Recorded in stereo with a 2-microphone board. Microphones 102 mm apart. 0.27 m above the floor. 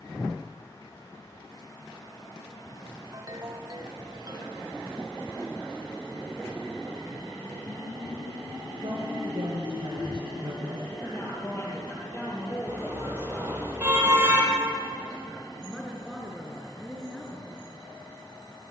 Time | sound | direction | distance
3.1 | a ringtone | 40° right (ahead or behind) | 1.3 m
8.8 | a man speaking | 50° right (ahead or behind) | 5.5 m
10.9 | a woman speaking | 25° left (ahead or behind) | 8.5 m
12.7 | a car horn | 20° right (ahead or behind) | 4 m
15.6 | a man speaking | centre (ahead or behind) | 3.5 m